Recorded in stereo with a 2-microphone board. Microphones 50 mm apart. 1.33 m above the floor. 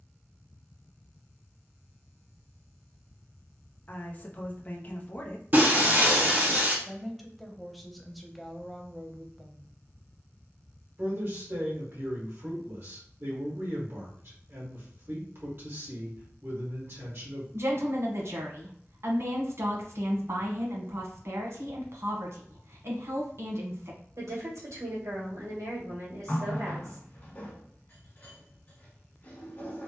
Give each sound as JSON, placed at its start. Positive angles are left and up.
{"t": 3.9, "sound": "a woman speaking", "side_deg": 35, "distance_m": 0.6}
{"t": 5.5, "sound": "breaking glass", "side_deg": -40, "distance_m": 2.0}
{"t": 6.8, "sound": "a woman speaking", "side_deg": 0, "distance_m": 0.6}
{"t": 11.0, "sound": "a man speaking", "side_deg": -50, "distance_m": 1.6}
{"t": 17.5, "sound": "a woman speaking", "side_deg": -60, "distance_m": 0.9}
{"t": 24.2, "sound": "a woman speaking", "side_deg": -80, "distance_m": 1.4}
{"t": 26.3, "sound": "a running tap", "side_deg": 40, "distance_m": 1.1}